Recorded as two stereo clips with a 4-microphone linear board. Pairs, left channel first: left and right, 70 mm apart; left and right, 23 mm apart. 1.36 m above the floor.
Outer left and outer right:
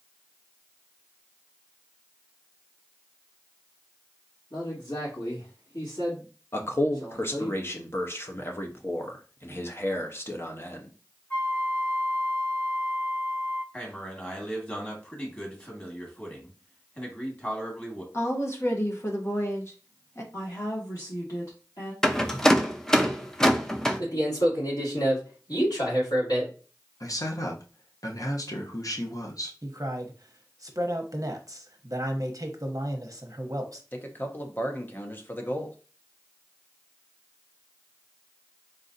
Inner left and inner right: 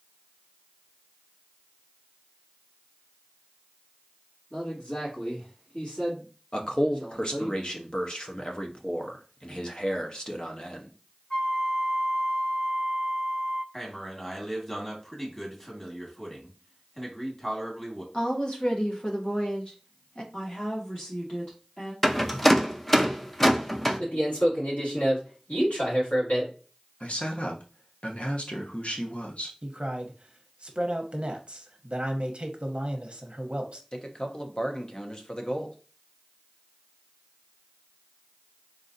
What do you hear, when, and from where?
4.5 s a man speaking: 85° left, 2.5 m
6.5 s a man speaking: 35° left (ahead or behind), 0.9 m
11.3 s a flute: 30° left (ahead or behind), 1.4 m
13.7 s a man speaking: 25° left (ahead or behind), 1.9 m
18.1 s a woman speaking: 40° left (ahead or behind), 1.1 m
20.3 s a woman speaking: 55° left (ahead or behind), 1.0 m
22.0 s a rattle: 5° left (ahead or behind), 0.6 m
24.0 s a man speaking: 85° left, 3 m
27.0 s a man speaking: 60° left (ahead or behind), 1.0 m
29.6 s a man speaking: 55° right (ahead or behind), 0.9 m
33.9 s a man speaking: 30° left (ahead or behind), 0.9 m